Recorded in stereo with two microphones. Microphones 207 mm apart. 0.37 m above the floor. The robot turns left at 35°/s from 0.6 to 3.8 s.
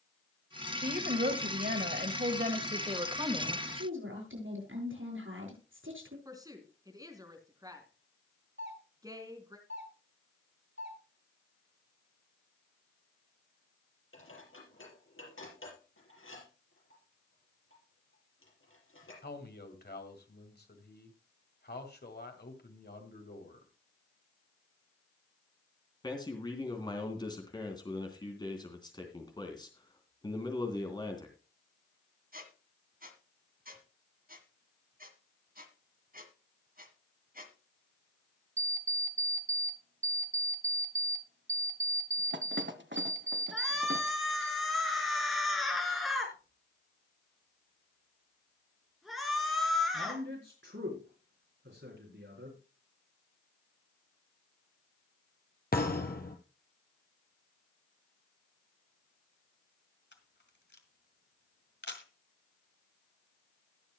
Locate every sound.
0.8 s a woman speaking: 65° right, 1.4 m; by 3.6 s 165° right, 1.4 m
3.7 s a woman speaking: 75° right (ahead or behind), 8 m
6.2 s a woman speaking: 15° right (ahead or behind), 3 m
8.6 s a doorbell: 70° right (ahead or behind), 4 m
14.1 s dishes clattering: 80° left, 6 m
19.2 s a man speaking: 55° left (ahead or behind), 2.5 m
26.0 s a man speaking: 20° left (ahead or behind), 3 m
32.3 s a squeak: 45° right (ahead or behind), 1.7 m
38.6 s an alarm clock: 65° right (ahead or behind), 1.0 m
43.5 s a shout: centre (ahead or behind), 4.5 m
49.9 s a man speaking: 65° right (ahead or behind), 4.5 m
55.7 s a thud: 45° left (ahead or behind), 1.8 m
60.1 s a camera shutter: 60° left (ahead or behind), 2.0 m